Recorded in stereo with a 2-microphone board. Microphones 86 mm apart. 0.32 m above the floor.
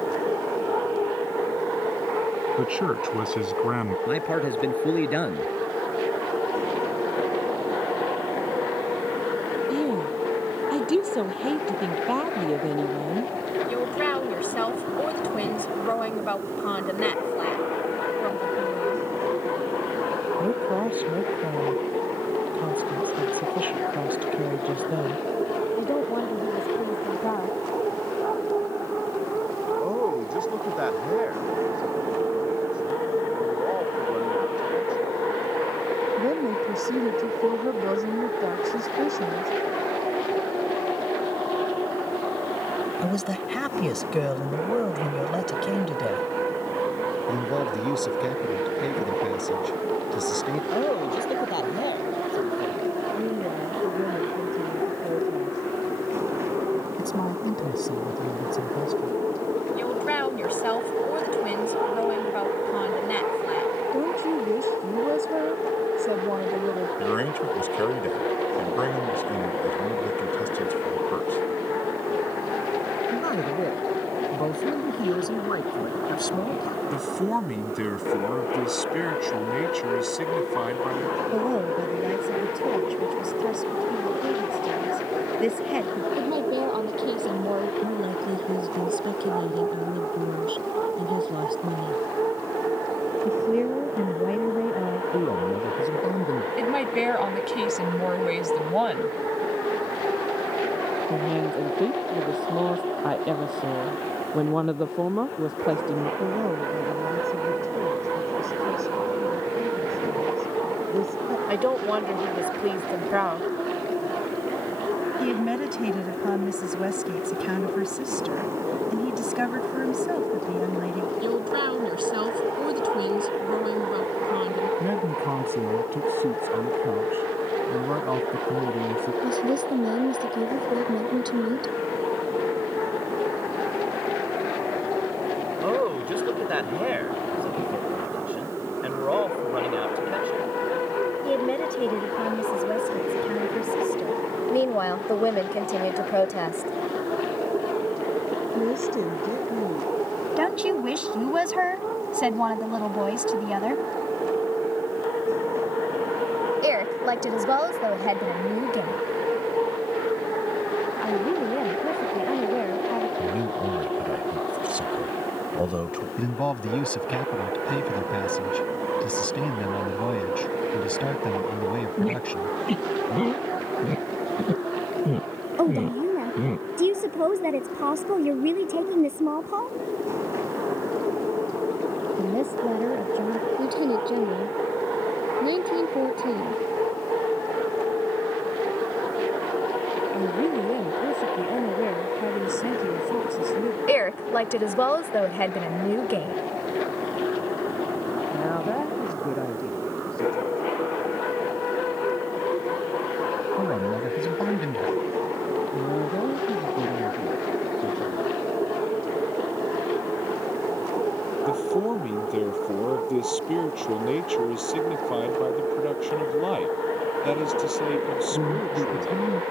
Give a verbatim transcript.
The church was his grand... My part has been fully done. Ew. I do so hate to think badly of anyone. You'll drown yourself or the twins rowing about the pond in that flat. No cross, no crown. Constance had sufficient cross to carry just then. I don't wonder he was pleased with that. Oh, just look at that hair. Then they proceeded to fill her bosom with Darcy's kisses. I was the happiest girl in the world when your letter came today. It involved the use of capital to pay for the passage, to sustain... Oh, just look at that hair! It's my intimacy with you that's impossible. You'll drown yourself or the twins rowing about the pond in that flat. Don't you wish you was her? Said one of the little... The arrangement was carried out, and Brigham was entered as one of the contestants for the purse. By the way, both Limber Heels and Whitefoot have small pockets. The forming, therefore, of this spiritual nature is signified by the... Below, by the lights of the torch which was thrust between the pavement stones, this head could put my bear on the case and more... More likely he's been speculating on the Bourge and his lost money. The clearer and whiter they are, the longer his abandoned. It might bear on the case in more ways than one. The hands and feet were the smallest I ever saw, when one of the former was placed in the below by the lights of the torch which was thrust between the pavement stones. This I don't wonder he was pleased and proud. He had meditated upon Missus Westgate's account of her sister, and he discovered for himself that the young lady... You'll drown yourself or the twins rowing about the pond. Ned and Constance took seats on the couch, and right off the Canadian said... Was this the man Mister Gilverthwaite meant me to meet? Oh, just look at that hair, said the competition, and we're all for running out to catch it. He had meditated upon Missus Westgate's account of her sister. Meanwhile, the women continued to protest. Kristen, get me. Don't you wish you was her? Said one of the little boys to the other. Eric liked it as well as though it had been a new day. I really am perfectly unaware of how to... I knew only what I hoped for supper, although it involved the use of capital to pay for their passage, to sustain them on the voyage, and to start them on the way of production. Oh, Diana, do you suppose that it's possible you're really taking the smallpox? In this letter of John Lieutenant General, nineteen fourteen. I really am perfectly unaware of how these sentient foxes live. Eric liked it as well as though it had been a new game. Now that is a good idea. Hold on, Mother, he's abandoned her. Now that is a good idea. The forming, therefore, of this spiritual nature is signified by the production of light. That is to say, of spiritual.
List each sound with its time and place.
2.6 s a man speaking: 15° right (ahead or behind); by 4.0 s 5° right (ahead or behind)
4.1 s a man speaking: 15° left (ahead or behind)
9.7 s a woman speaking: 10° right (ahead or behind)
13.7 s a woman speaking: 20° left (ahead or behind)
20.4 s a woman speaking: 20° right (ahead or behind)
25.8 s a woman speaking: 30° left (ahead or behind)
29.8 s a man speaking: 15° right (ahead or behind)
36.2 s a woman speaking: 40° right (ahead or behind)
43.0 s a man speaking: 5° left (ahead or behind)
47.3 s a man speaking: centre (ahead or behind)
50.7 s a man speaking: 50° left (ahead or behind)
53.1 s a woman speaking: 40° right (ahead or behind)
57.0 s a man speaking: 50° left (ahead or behind)
59.8 s a woman speaking: 20° left (ahead or behind)
63.9 s a woman speaking: 35° right (ahead or behind)
67.0 s a man speaking: 20° left (ahead or behind)
73.1 s a man speaking: 55° left (ahead or behind)
76.9 s a man speaking: 5° right (ahead or behind)
81.3 s a woman speaking: 10° right (ahead or behind)
86.2 s a woman speaking: 55° right (ahead or behind)
87.8 s a woman speaking: 65° right (ahead or behind)
93.2 s a woman speaking: centre (ahead or behind)
95.1 s a man speaking: 35° left (ahead or behind)
96.6 s a woman speaking: 5° right (ahead or behind)
101.1 s a woman speaking: 10° right (ahead or behind)
106.2 s a woman speaking: 35° right (ahead or behind)
111.5 s a woman speaking: 20° right (ahead or behind)
115.2 s a woman speaking: 10° right (ahead or behind)
121.2 s a woman speaking: 65° right (ahead or behind)
124.8 s a man speaking: 30° right (ahead or behind)
129.2 s a woman speaking: 60° right (ahead or behind)
135.6 s a man speaking: 20° right (ahead or behind)
141.2 s a woman speaking: 15° left (ahead or behind)
144.5 s a woman speaking: 30° left (ahead or behind)
148.5 s a woman speaking: 35° right (ahead or behind)
150.4 s a woman speaking: 15° right (ahead or behind)
156.6 s a woman speaking: 45° right (ahead or behind)
161.0 s a woman speaking: 15° left (ahead or behind)
163.2 s a man speaking: 15° right (ahead or behind)
166.2 s a man speaking: 15° left (ahead or behind)
172.0 s a squeak: 5° left (ahead or behind)
175.6 s a woman speaking: 30° right (ahead or behind)
182.2 s a woman speaking: 30° right (ahead or behind)
183.6 s a woman speaking: 60° right (ahead or behind)
190.1 s a woman speaking: 30° left (ahead or behind)
193.9 s a woman speaking: 25° left (ahead or behind)
198.3 s a woman speaking: 10° left (ahead or behind)
203.6 s a man speaking: 10° left (ahead or behind)
205.7 s a woman speaking: 55° left (ahead or behind)
211.5 s a man speaking: 5° right (ahead or behind)
218.3 s a man speaking: 50° right (ahead or behind)